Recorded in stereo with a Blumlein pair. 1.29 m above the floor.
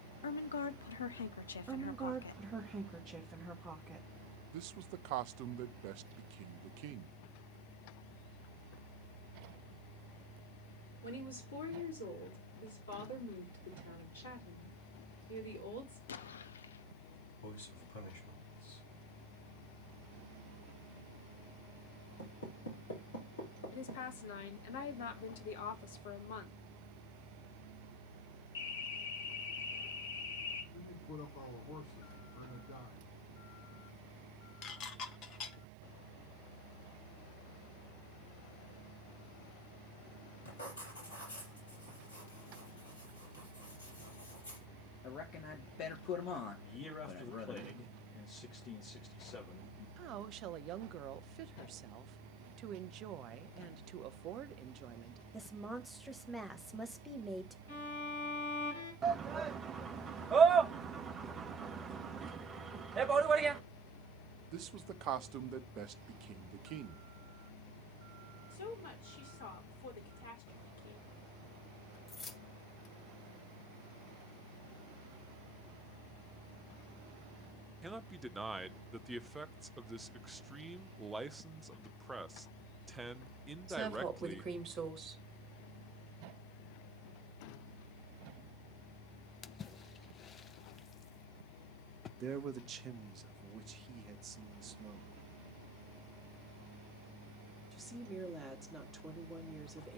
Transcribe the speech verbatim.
Ermengarde put her handkerchief in her pocket. Ermengarde put her handkerchief in her pocket. This was the costume that best became the king. When he was four years old, his father moved to the town of Chatham, near the old Voice of Punishments. It is past nine, and I have not been to the office for a month. We can put up our horses and burn a dime. I reckon I'd better put them on. A year after the plague, in sixteen sixty-seven. How shall a young girl fit herself to enjoy and to afford enjoyment? This monstrous mass must be made to... Oh! This was the costume that best became the king. So much she saw before the catastrophe came. It cannot be denied that the effects of this extreme license of the press tend indirectly... Serve hot with cream sauce. There were the chimneys of which he had seen smoke. To see mere lads not twenty-one years of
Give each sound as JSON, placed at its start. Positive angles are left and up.
{"t": 0.2, "sound": "a woman speaking", "azimuth_deg": 70, "distance_m": 0.7}
{"t": 1.7, "sound": "a woman speaking", "azimuth_deg": -10, "distance_m": 1.4}
{"t": 4.5, "sound": "a man speaking", "azimuth_deg": -45, "distance_m": 0.6}
{"t": 11.0, "sound": "a woman speaking", "azimuth_deg": 70, "distance_m": 4.5}
{"t": 16.1, "sound": "an explosion", "azimuth_deg": 65, "distance_m": 0.5}
{"t": 17.4, "sound": "a man speaking", "azimuth_deg": 60, "distance_m": 4.5}
{"t": 22.2, "sound": "footsteps", "azimuth_deg": 65, "distance_m": 4.5}
{"t": 23.7, "sound": "a woman speaking", "azimuth_deg": 55, "distance_m": 1.5}
{"t": 28.6, "sound": "an alarm", "azimuth_deg": 60, "distance_m": 1.4}
{"t": 30.7, "sound": "a man speaking", "azimuth_deg": 50, "distance_m": 4.0}
{"t": 34.6, "sound": "dishes clattering", "azimuth_deg": 35, "distance_m": 1.2}
{"t": 40.5, "sound": "writing", "azimuth_deg": 65, "distance_m": 5.5}
{"t": 45.0, "sound": "a man speaking", "azimuth_deg": 40, "distance_m": 1.3}
{"t": 46.6, "sound": "a man speaking", "azimuth_deg": 35, "distance_m": 1.8}
{"t": 50.0, "sound": "a woman speaking", "azimuth_deg": -35, "distance_m": 0.6}
{"t": 55.3, "sound": "a woman speaking", "azimuth_deg": 0, "distance_m": 1.3}
{"t": 57.7, "sound": "a violin", "azimuth_deg": 65, "distance_m": 4.5}
{"t": 59.0, "sound": "a shout", "azimuth_deg": -20, "distance_m": 1.1}
{"t": 64.5, "sound": "a man speaking", "azimuth_deg": -35, "distance_m": 1.1}
{"t": 68.5, "sound": "a woman speaking", "azimuth_deg": 55, "distance_m": 3.5}
{"t": 72.1, "sound": "keys jangling", "azimuth_deg": 25, "distance_m": 1.7}
{"t": 77.8, "sound": "a man speaking", "azimuth_deg": -5, "distance_m": 0.6}
{"t": 83.7, "sound": "a woman speaking", "azimuth_deg": -25, "distance_m": 1.9}
{"t": 89.4, "sound": "a splash", "azimuth_deg": 25, "distance_m": 0.5}
{"t": 92.2, "sound": "a man speaking", "azimuth_deg": -25, "distance_m": 1.0}
{"t": 97.7, "sound": "a woman speaking", "azimuth_deg": -5, "distance_m": 2.5}